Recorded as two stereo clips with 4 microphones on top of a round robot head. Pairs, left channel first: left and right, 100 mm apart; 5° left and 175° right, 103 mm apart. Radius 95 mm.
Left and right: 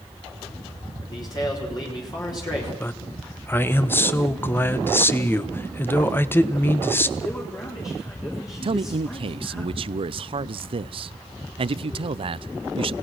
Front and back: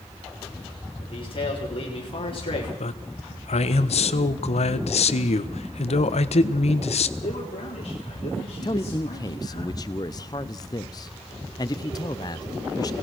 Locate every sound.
1.0 s a man speaking: 40° left, 6 m
2.8 s a man speaking: 20° left, 1.5 m
7.2 s a man speaking: 35° left, 5 m
8.6 s a man speaking: 55° right, 0.6 m